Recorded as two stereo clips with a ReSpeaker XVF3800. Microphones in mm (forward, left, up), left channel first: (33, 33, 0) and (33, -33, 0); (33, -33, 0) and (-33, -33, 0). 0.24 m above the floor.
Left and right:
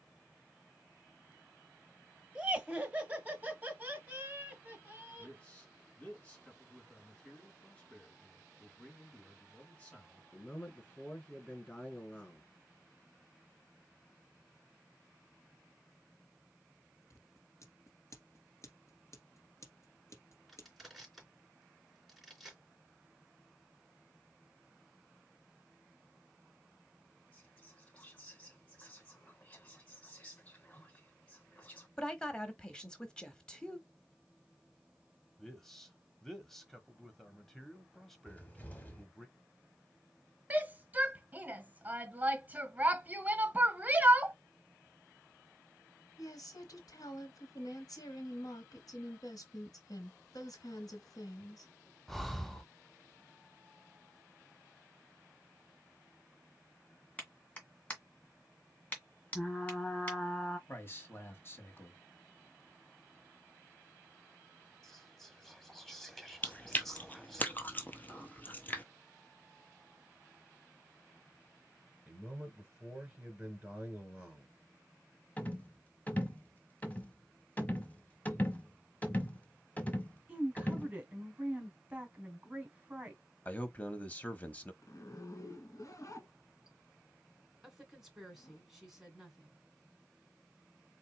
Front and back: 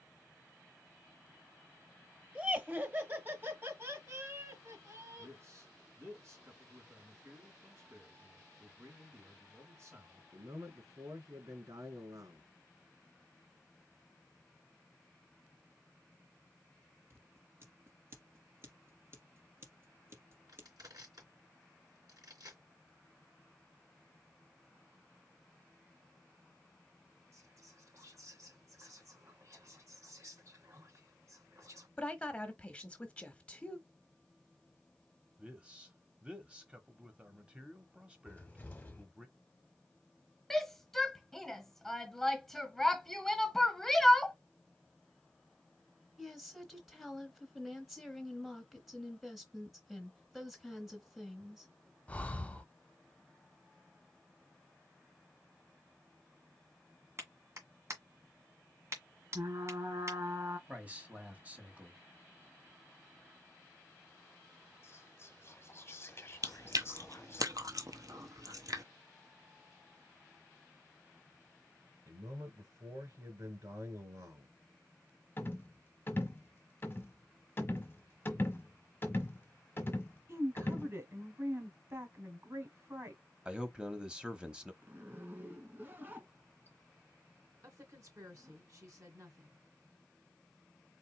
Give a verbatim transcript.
This, this, coupled with our material prosperity, will bring into our beloved Son the moment before he had been dying around. But I got out of patience with Jeff, too. This, this, coupled with our material prosperity, will bring... Mister Penis, I'd like to wrap you in a burrito! He has such a talent for financiering in markets and investments and those kinds of things. Price laughed cynically. The moment before he had been dying alone. King covered it and ran back in a great fright. I hope none of the servants know. Of the conspiracy, she said nothing.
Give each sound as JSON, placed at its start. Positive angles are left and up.
{"t": 2.4, "sound": "laughter", "azimuth_deg": -140, "distance_m": 1.2}
{"t": 5.2, "sound": "a man speaking", "azimuth_deg": 155, "distance_m": 2.0}
{"t": 10.3, "sound": "a man speaking", "azimuth_deg": 165, "distance_m": 3.0}
{"t": 17.1, "sound": "scissors", "azimuth_deg": 130, "distance_m": 1.6}
{"t": 20.5, "sound": "crushing", "azimuth_deg": 180, "distance_m": 3.5}
{"t": 27.3, "sound": "whispering", "azimuth_deg": 160, "distance_m": 2.5}
{"t": 32.0, "sound": "a woman speaking", "azimuth_deg": 35, "distance_m": 1.1}
{"t": 35.4, "sound": "a man speaking", "azimuth_deg": 165, "distance_m": 1.0}
{"t": 38.3, "sound": "a cupboard door", "azimuth_deg": 45, "distance_m": 1.5}
{"t": 40.5, "sound": "a shout", "azimuth_deg": -80, "distance_m": 1.0}
{"t": 46.2, "sound": "a woman speaking", "azimuth_deg": 95, "distance_m": 2.5}
{"t": 52.1, "sound": "breathing", "azimuth_deg": 5, "distance_m": 0.6}
{"t": 57.2, "sound": "a clap", "azimuth_deg": 155, "distance_m": 1.9}
{"t": 59.4, "sound": "frying", "azimuth_deg": 170, "distance_m": 1.6}
{"t": 60.7, "sound": "a man speaking", "azimuth_deg": 125, "distance_m": 1.7}
{"t": 64.8, "sound": "whispering", "azimuth_deg": 5, "distance_m": 1.4}
{"t": 66.4, "sound": "chewing", "azimuth_deg": 150, "distance_m": 0.8}
{"t": 72.1, "sound": "a man speaking", "azimuth_deg": -165, "distance_m": 3.5}
{"t": 75.4, "sound": "a rattle", "azimuth_deg": 35, "distance_m": 1.1}
{"t": 80.3, "sound": "a woman speaking", "azimuth_deg": -155, "distance_m": 2.5}
{"t": 83.5, "sound": "a man speaking", "azimuth_deg": 125, "distance_m": 1.0}
{"t": 84.8, "sound": "a zipper", "azimuth_deg": 125, "distance_m": 1.4}
{"t": 87.6, "sound": "a woman speaking", "azimuth_deg": -170, "distance_m": 2.5}